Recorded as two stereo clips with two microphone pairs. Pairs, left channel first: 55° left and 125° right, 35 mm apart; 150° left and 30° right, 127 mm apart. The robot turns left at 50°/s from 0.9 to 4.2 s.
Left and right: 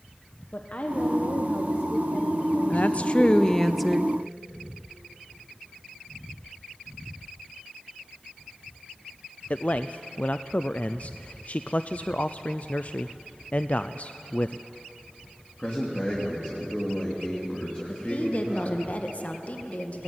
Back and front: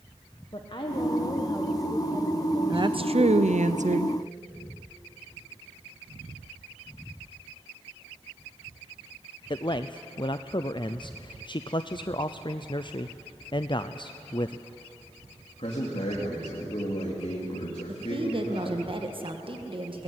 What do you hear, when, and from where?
0.5 s a woman speaking: 100° left, 1.3 m; by 3.5 s 30° right, 1.3 m
2.7 s a woman speaking: 25° left, 0.7 m; by 4.2 s 50° right, 0.7 m
9.5 s a man speaking: 100° left, 0.5 m
15.6 s a man speaking: 110° left, 3 m
17.9 s a woman speaking: 15° left, 1.7 m